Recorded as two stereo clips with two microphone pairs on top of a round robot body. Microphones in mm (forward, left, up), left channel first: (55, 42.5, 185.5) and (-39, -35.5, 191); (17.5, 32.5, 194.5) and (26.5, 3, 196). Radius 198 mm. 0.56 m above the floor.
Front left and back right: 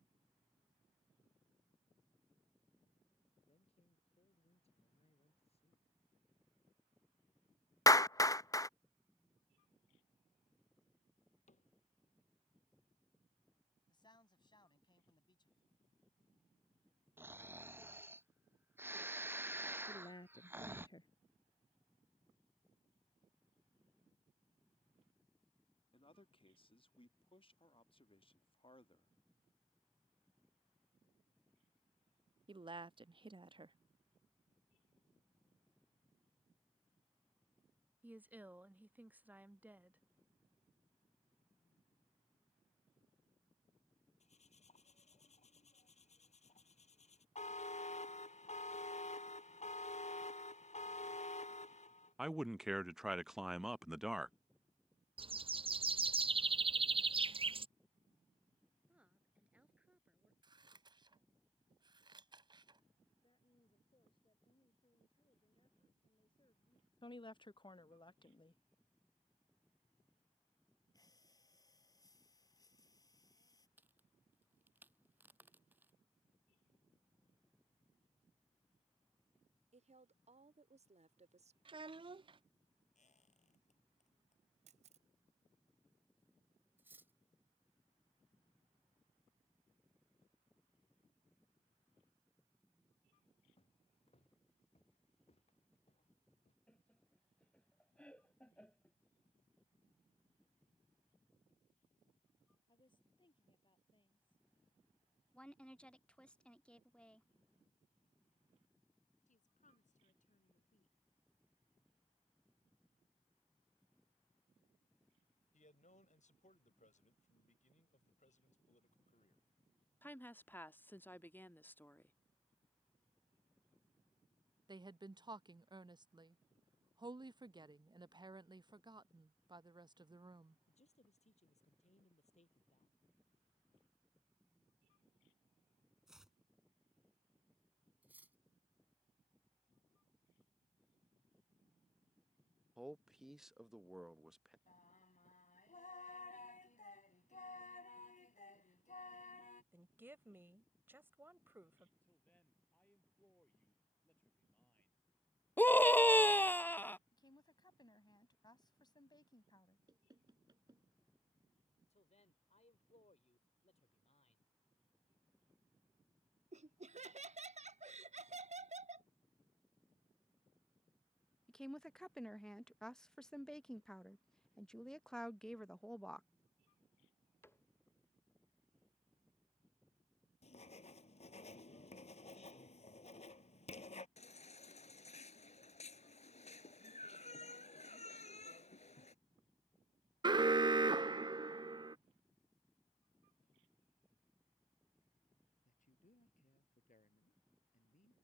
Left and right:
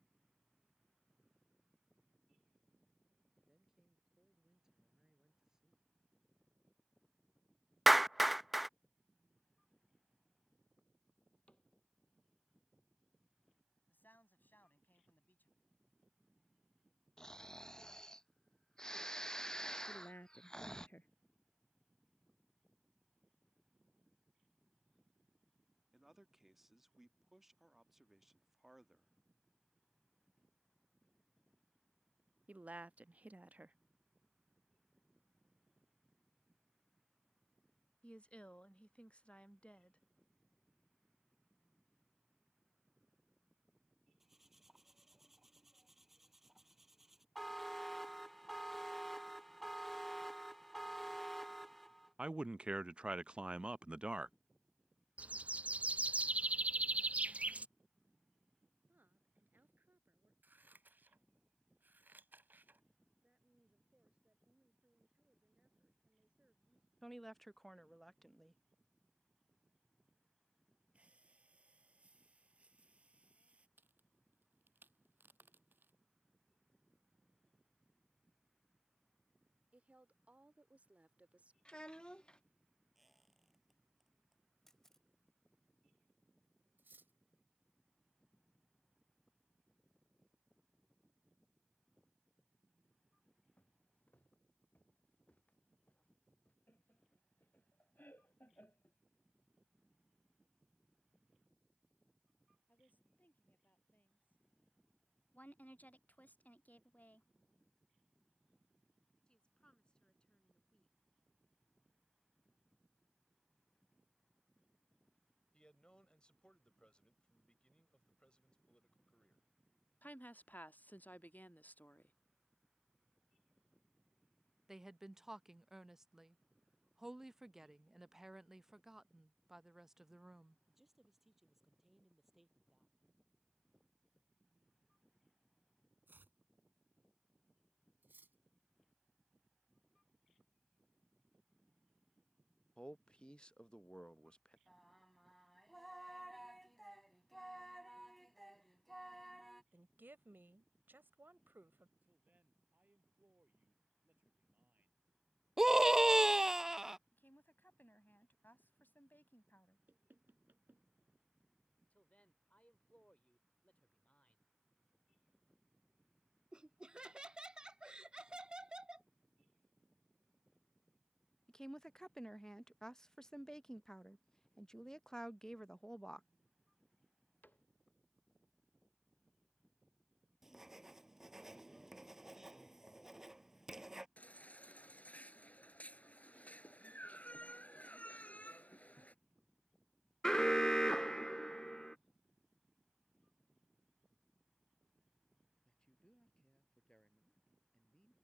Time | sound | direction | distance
3.5 | a man speaking | 5° left | ?
7.9 | a clap | 20° left | ?
11.5 | a cupboard door | 55° left | ?
13.9 | a man speaking | 95° left | ?
17.2 | snoring | 155° left | ?
19.9 | a woman speaking | 95° left | ?
25.9 | a man speaking | 10° left | ?
32.5 | a woman speaking | 100° right | ?
38.0 | a woman speaking | 145° left | ?
44.2 | cutlery clinking | 10° left | ?
47.4 | a buzzer | 30° left | ?
52.2 | a man speaking | 55° right | ?
55.2 | a bird | 105° right | ?
58.9 | a woman speaking | 60° right | ?
60.4 | scissors | 85° right | ?
63.2 | a woman speaking | 10° right | ?
67.0 | a woman speaking | 35° left | ?
70.9 | breathing | 20° right | ?
73.8 | a crack | 65° right | ?
79.7 | a woman speaking | 115° right | ?
81.7 | a child speaking | 170° left | ?
83.0 | a squeak | 15° left | ?
84.7 | a camera shutter | 170° right | ?
86.8 | cutlery clinking | 65° right | ?
93.6 | footsteps | 80° left | ?
96.7 | laughter | 120° left | ?
102.7 | a woman speaking | 90° left | ?
105.3 | a woman speaking | 120° left | ?
109.3 | a woman speaking | 50° left | ?
115.5 | a man speaking | 50° left | ?
120.0 | a woman speaking | 110° left | ?
124.7 | a woman speaking | 140° right | ?
130.7 | a woman speaking | 10° left | ?
136.1 | chopping | 55° right | ?
138.0 | cutlery clinking | 65° right | ?
142.8 | a man speaking | 130° left | ?
144.7 | singing | 25° left | ?
149.7 | a woman speaking | 65° right | ?
152.0 | a man speaking | 40° right | ?
155.6 | a scream | 5° right | ?
157.1 | a woman speaking | 95° left | ?
159.9 | knocking | 85° right | ?
161.9 | a man speaking | 65° left | ?
166.5 | laughter | 130° right | ?
171.5 | a woman speaking | 110° left | ?
177.4 | a cupboard door | 110° left | ?
180.4 | writing | 5° left | ?
184.2 | a baby crying | 70° left | ?
190.2 | an alarm | 170° left | ?
195.7 | a man speaking | 45° left | ?